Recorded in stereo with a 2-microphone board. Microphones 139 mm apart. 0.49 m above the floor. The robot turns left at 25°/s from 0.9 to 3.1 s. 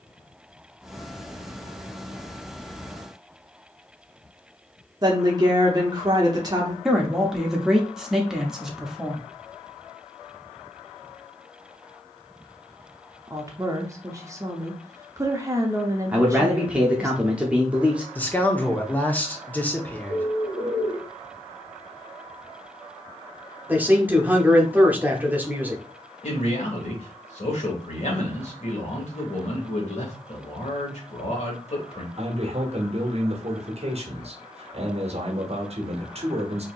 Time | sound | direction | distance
5.0 | a woman speaking | 30° right (ahead or behind) | 0.9 m
6.8 | a man speaking | 5° right (ahead or behind) | 0.7 m
13.3 | a woman speaking | 25° right (ahead or behind) | 0.7 m
16.1 | a man speaking | 10° right (ahead or behind) | 0.9 m
18.1 | a man speaking | 10° left (ahead or behind) | 0.8 m
20.1 | a bird | 60° left (ahead or behind) | 2.5 m
23.7 | a man speaking | 10° right (ahead or behind) | 0.9 m
26.2 | a man speaking | 55° left (ahead or behind) | 1.7 m
32.2 | a man speaking | 50° right (ahead or behind) | 1.1 m